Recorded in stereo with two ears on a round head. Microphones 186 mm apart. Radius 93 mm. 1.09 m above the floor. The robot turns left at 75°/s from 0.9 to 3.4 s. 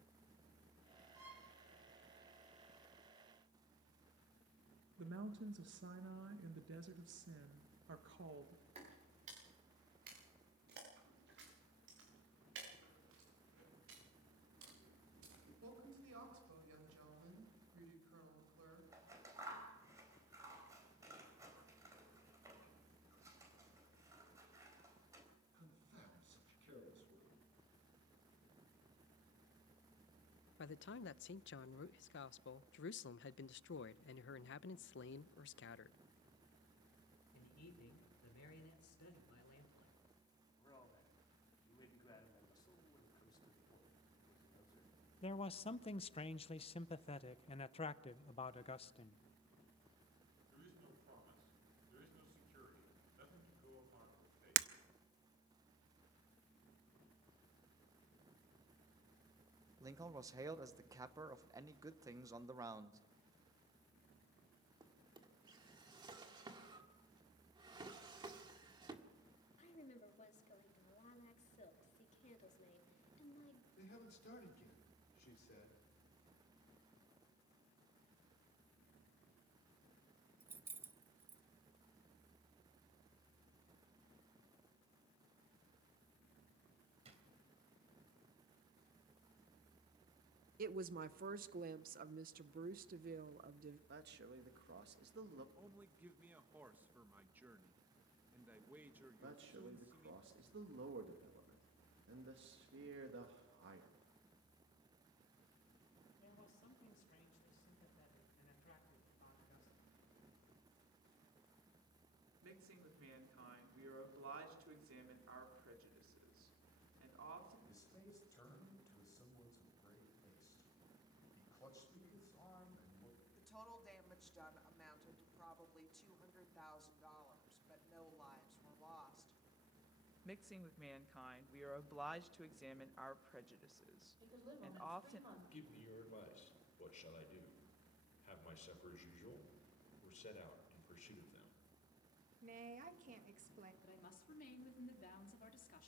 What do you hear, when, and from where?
1.1 s a violin: 20° right (ahead or behind), 5 m; by 1.6 s 10° left (ahead or behind), 5 m
5.0 s a woman speaking: 60° right (ahead or behind), 1.2 m
8.8 s footsteps: 35° right (ahead or behind), 7.5 m; by 15.5 s 80° right, 13 m
15.6 s a woman speaking: 80° right, 5 m
18.9 s scissors: 15° right (ahead or behind), 4.5 m
25.5 s a man speaking: 65° right (ahead or behind), 9 m
30.6 s a man speaking: 60° left (ahead or behind), 0.5 m
37.3 s a man speaking: 90° left, 3 m
40.6 s a man speaking: 20° left (ahead or behind), 3 m
45.2 s a man speaking: 30° left (ahead or behind), 0.7 m
50.5 s a man speaking: 50° right (ahead or behind), 7 m
54.6 s breaking glass: 60° right (ahead or behind), 0.7 m
59.8 s a man speaking: 15° right (ahead or behind), 1.0 m
64.8 s a drawer: 20° right (ahead or behind), 1.8 m
69.6 s a woman speaking: 35° left (ahead or behind), 2.5 m
73.8 s a man speaking: 55° left (ahead or behind), 3.5 m
80.4 s keys jangling: 10° right (ahead or behind), 0.6 m
87.0 s a drawer: 30° right (ahead or behind), 3.5 m
90.6 s a woman speaking: 45° right (ahead or behind), 0.7 m
93.9 s a man speaking: 55° right (ahead or behind), 1.5 m
95.5 s a man speaking: 10° right (ahead or behind), 0.9 m
99.2 s a man speaking: 65° right (ahead or behind), 1.8 m
106.2 s a man speaking: 40° left (ahead or behind), 5.5 m
112.4 s a woman speaking: 75° right (ahead or behind), 3 m
117.7 s a man speaking: 10° left (ahead or behind), 6 m
123.4 s a woman speaking: centre (ahead or behind), 2 m
130.2 s a woman speaking: centre (ahead or behind), 0.8 m
134.2 s a woman speaking: 25° right (ahead or behind), 4 m
135.5 s a man speaking: 40° left (ahead or behind), 3.5 m
142.4 s a woman speaking: 40° right (ahead or behind), 1.4 m
143.8 s a woman speaking: 45° left (ahead or behind), 2.5 m